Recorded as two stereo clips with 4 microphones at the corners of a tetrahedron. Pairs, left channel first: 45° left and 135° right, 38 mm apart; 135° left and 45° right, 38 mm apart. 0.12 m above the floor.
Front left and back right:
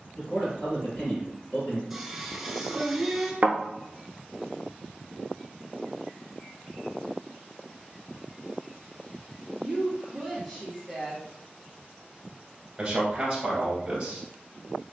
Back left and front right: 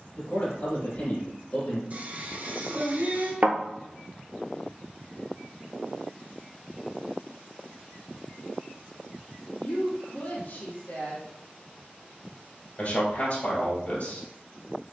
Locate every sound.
0.2 s a man speaking: 110° left, 2.0 m
1.9 s singing: 55° right, 0.7 m
3.4 s a thud: 85° right, 0.7 m
9.6 s a woman speaking: 120° left, 1.9 m
12.8 s a man speaking: 155° left, 1.5 m